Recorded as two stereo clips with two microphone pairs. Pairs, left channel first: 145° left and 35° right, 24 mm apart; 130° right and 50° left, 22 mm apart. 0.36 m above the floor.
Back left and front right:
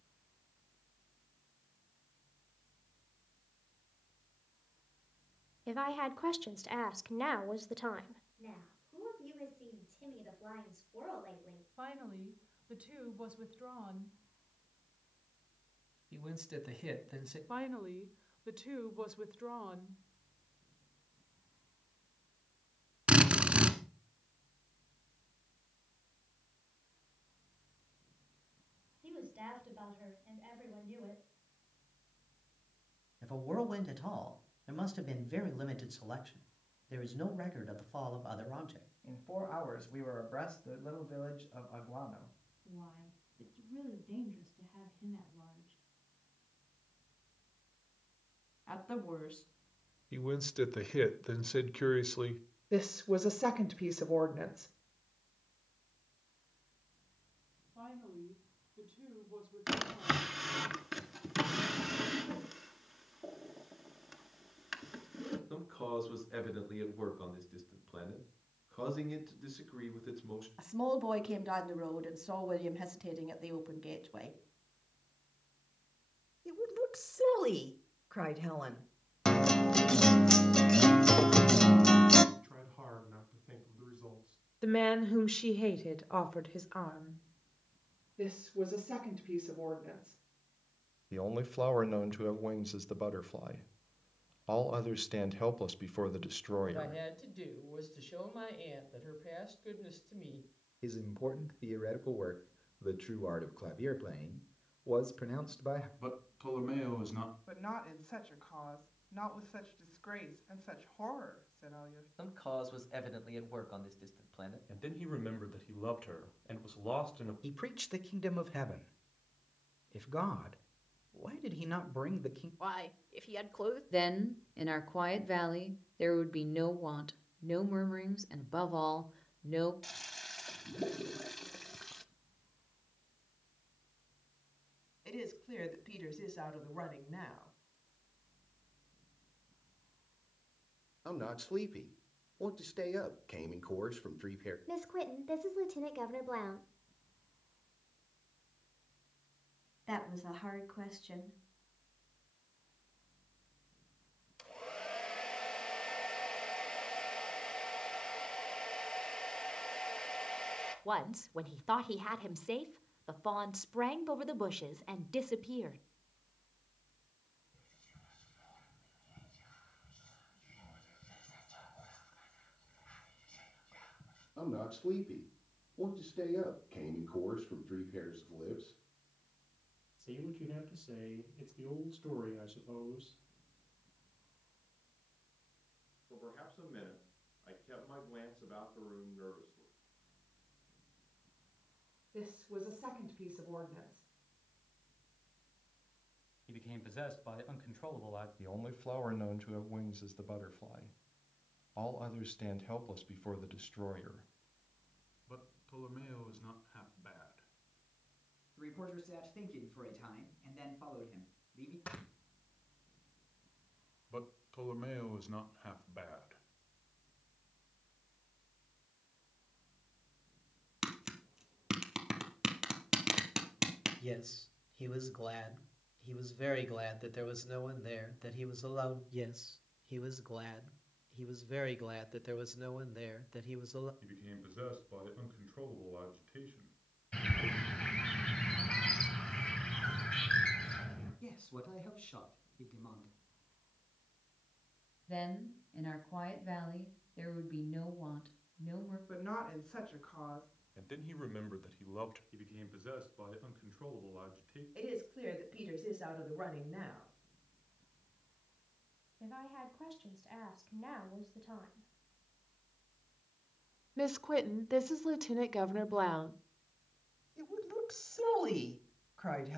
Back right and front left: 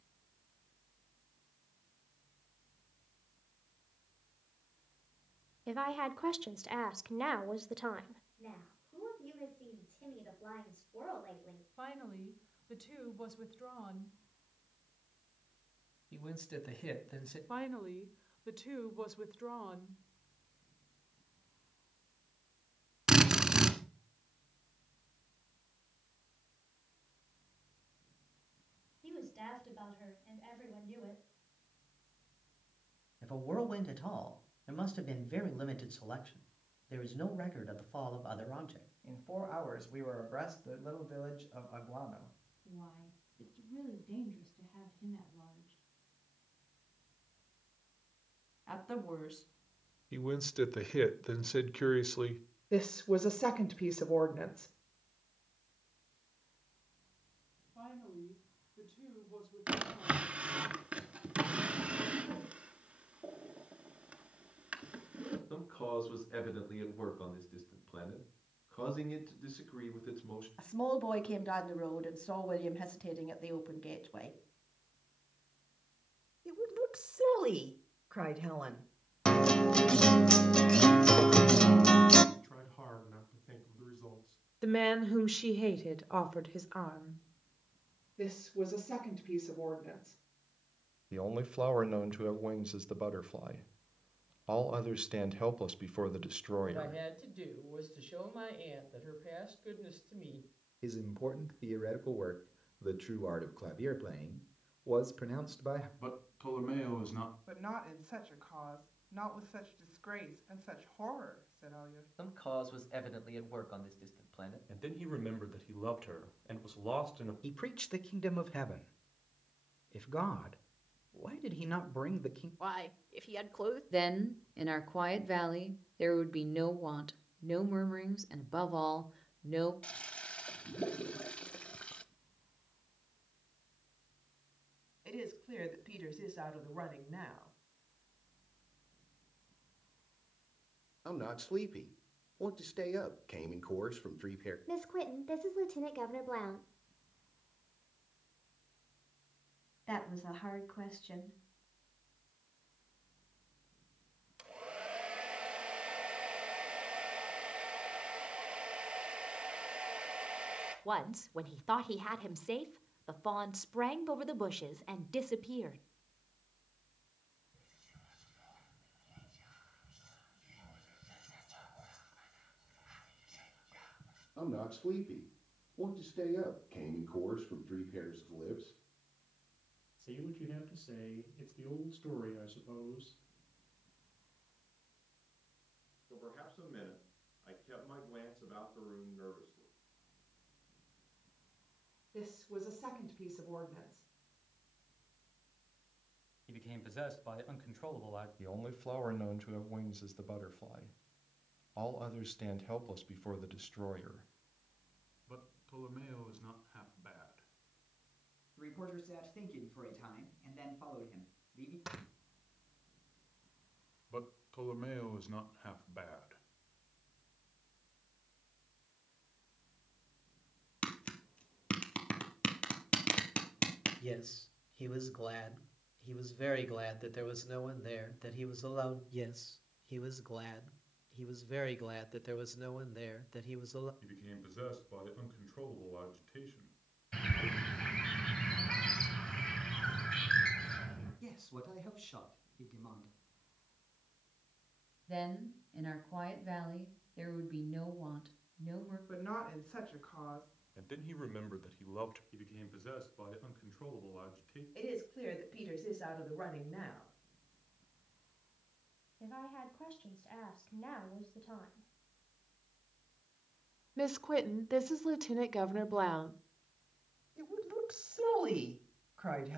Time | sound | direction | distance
5.7 | a woman speaking | 45° left | 0.8 m
8.4 | a woman speaking | 145° right | 8 m
11.8 | a woman speaking | 50° right | 2.0 m
16.1 | a man speaking | 95° right | 2.5 m
17.5 | a woman speaking | 10° right | 0.9 m
23.1 | a drill | 10° right | 1.6 m
29.0 | a woman speaking | 60° right | 7 m
33.2 | a man speaking | 130° right | 3 m
39.0 | a man speaking | 150° left | 2.5 m
42.6 | a woman speaking | 105° right | 9.5 m
48.7 | a woman speaking | 160° left | 3 m
50.1 | a man speaking | 175° right | 0.9 m
52.7 | a woman speaking | 105° right | 1.1 m
57.8 | a woman speaking | 85° right | 7 m
59.7 | a drawer | 45° left | 1.4 m
65.5 | a man speaking | 130° right | 5 m
70.6 | a woman speaking | 105° right | 2 m
76.5 | a woman speaking | 50° left | 1.2 m
79.2 | a guitar | 165° right | 1.0 m
82.3 | a man speaking | 80° right | 3.5 m
84.6 | a woman speaking | 145° left | 1.0 m
88.2 | a woman speaking | 80° right | 7 m
91.1 | a man speaking | 45° left | 1.1 m
96.7 | a woman speaking | 70° left | 2.5 m
100.8 | a man speaking | 125° left | 1.6 m
106.0 | a man speaking | 135° right | 4 m
107.5 | a woman speaking | 95° left | 2.5 m
112.2 | a man speaking | 145° right | 2 m
114.7 | a man speaking | 140° left | 1.8 m
117.4 | a man speaking | 130° right | 1.3 m
122.6 | a man speaking | 170° left | 0.8 m
123.9 | a woman speaking | 115° left | 0.9 m
129.8 | a toilet flushing | 135° right | 0.6 m
135.1 | a woman speaking | 80° left | 3 m
141.1 | a man speaking | 170° right | 1.2 m
144.7 | a woman speaking | 115° right | 1.0 m
149.9 | a woman speaking | 115° right | 3 m
154.4 | a hair dryer | 90° left | 1.9 m
160.8 | a woman speaking | straight ahead | 0.8 m
167.5 | whispering | 115° left | 2.5 m
174.4 | a man speaking | 170° right | 7.5 m
180.0 | a man speaking | 110° right | 8.5 m
186.1 | a man speaking | 170° left | 6.5 m
192.1 | a woman speaking | 35° right | 3 m
196.5 | a man speaking | 160° left | 2 m
198.4 | a man speaking | 160° left | 1.7 m
205.3 | a man speaking | 95° left | 3.5 m
208.6 | a man speaking | 165° right | 3.5 m
211.9 | snoring | 135° left | 4 m
214.1 | a man speaking | 145° right | 1.7 m
220.8 | tapping | 105° right | 1.8 m
224.0 | a man speaking | 165° right | 1.6 m
229.1 | a man speaking | 45° right | 1.0 m
234.0 | a man speaking | 50° right | 4 m
237.1 | a bird | 175° left | 9 m
241.2 | a man speaking | 150° left | 4 m
245.1 | a woman speaking | 120° left | 2.5 m
249.1 | a woman speaking | 165° right | 5 m
250.8 | a man speaking | 165° right | 1.2 m
252.3 | a man speaking | 75° right | 3.5 m
254.8 | a woman speaking | 85° right | 3 m
259.2 | a woman speaking | 125° right | 2 m
264.0 | a woman speaking | 10° left | 0.8 m
267.4 | a woman speaking | 65° left | 2.5 m